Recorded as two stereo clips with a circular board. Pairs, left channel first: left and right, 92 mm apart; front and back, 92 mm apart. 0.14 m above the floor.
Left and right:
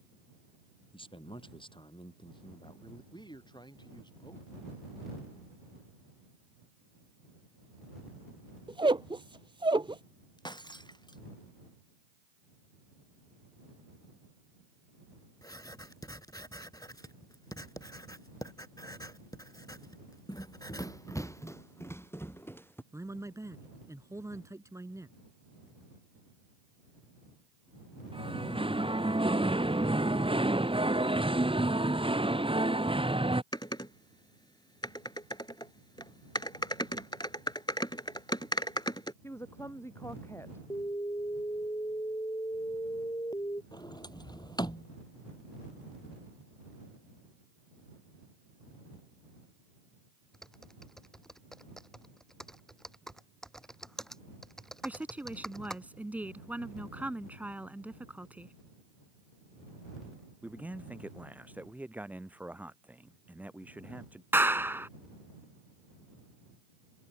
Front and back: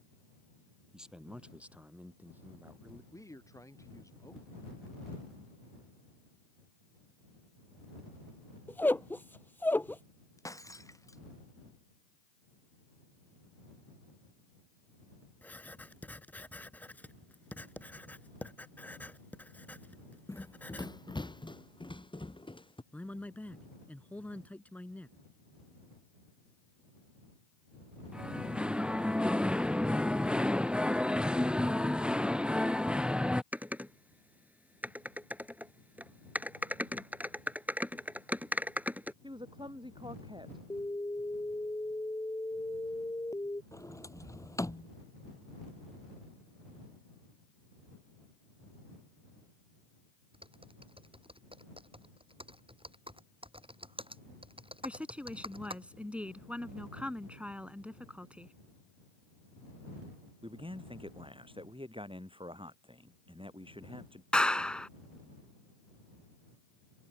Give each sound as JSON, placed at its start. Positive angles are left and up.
{"t": 0.9, "sound": "a man speaking", "azimuth_deg": 95}
{"t": 3.1, "sound": "a man speaking", "azimuth_deg": 55}
{"t": 8.7, "sound": "a squeak", "azimuth_deg": -70}
{"t": 10.4, "sound": "breaking glass", "azimuth_deg": 55}
{"t": 15.4, "sound": "writing", "azimuth_deg": 65}
{"t": 20.3, "sound": "running footsteps", "azimuth_deg": 55}
{"t": 22.9, "sound": "a man speaking", "azimuth_deg": -65}
{"t": 28.1, "sound": "singing", "azimuth_deg": -100}
{"t": 33.5, "sound": "typing on a keyboard", "azimuth_deg": 110}
{"t": 39.2, "sound": "a woman speaking", "azimuth_deg": 150}
{"t": 40.7, "sound": "an alarm", "azimuth_deg": 50}
{"t": 43.7, "sound": "a sliding door", "azimuth_deg": 55}
{"t": 50.3, "sound": "typing on a keyboard", "azimuth_deg": 175}
{"t": 54.8, "sound": "a woman speaking", "azimuth_deg": -130}
{"t": 60.4, "sound": "a man speaking", "azimuth_deg": -165}
{"t": 64.3, "sound": "a clap", "azimuth_deg": -70}